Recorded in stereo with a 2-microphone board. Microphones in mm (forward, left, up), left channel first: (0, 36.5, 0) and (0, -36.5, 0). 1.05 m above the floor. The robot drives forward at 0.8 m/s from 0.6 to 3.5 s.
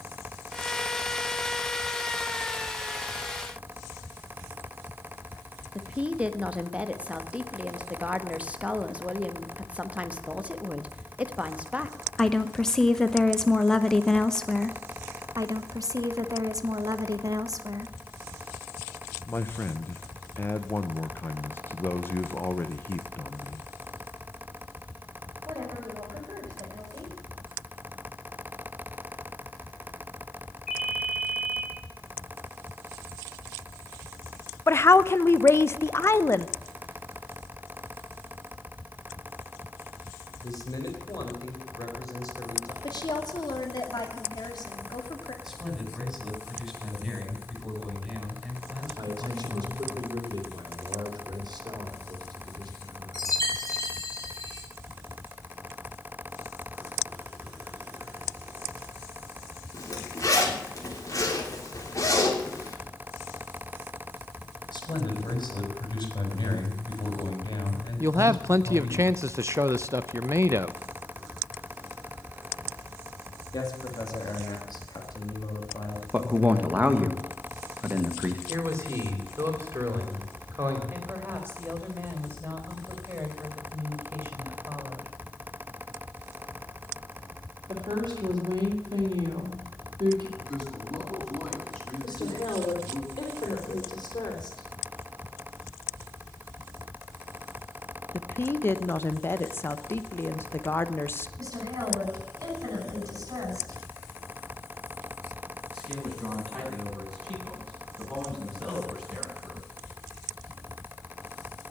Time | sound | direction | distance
5.8 | a woman speaking | 15° right (ahead or behind) | 1.1 m
12.2 | a woman speaking | 10° left (ahead or behind) | 0.8 m
15.3 | a woman speaking | 55° right (ahead or behind) | 1.1 m
19.3 | a man speaking | 30° left (ahead or behind) | 0.7 m
25.4 | a woman speaking | 55° right (ahead or behind) | 4 m
30.7 | a ringtone | centre (ahead or behind) | 5 m
34.7 | a woman speaking | 35° left (ahead or behind) | 0.6 m
40.4 | a man speaking | 55° left (ahead or behind) | 3.5 m
42.8 | a woman speaking | 70° left (ahead or behind) | 2.5 m
45.4 | a man speaking | 5° right (ahead or behind) | 6.5 m
49.0 | a man speaking | 75° right (ahead or behind) | 3.5 m
53.1 | a chime | 45° left (ahead or behind) | 5 m
59.7 | a zipper | 50° left (ahead or behind) | 3.5 m
64.7 | a man speaking | 80° left | 4 m
68.0 | a man speaking | 40° right (ahead or behind) | 0.6 m
73.5 | a man speaking | 65° left (ahead or behind) | 2.5 m
76.1 | a man speaking | 25° right (ahead or behind) | 1.5 m
78.5 | a man speaking | 35° right (ahead or behind) | 3.5 m
80.9 | a woman speaking | 25° right (ahead or behind) | 4 m
87.7 | a woman speaking | 80° right | 3 m
90.4 | a man speaking | 15° left (ahead or behind) | 9.5 m
92.0 | a woman speaking | 80° left | 3.5 m
98.1 | a woman speaking | 35° left (ahead or behind) | 0.8 m
101.4 | a woman speaking | 55° right (ahead or behind) | 6 m
105.7 | a man speaking | 10° right (ahead or behind) | 7.5 m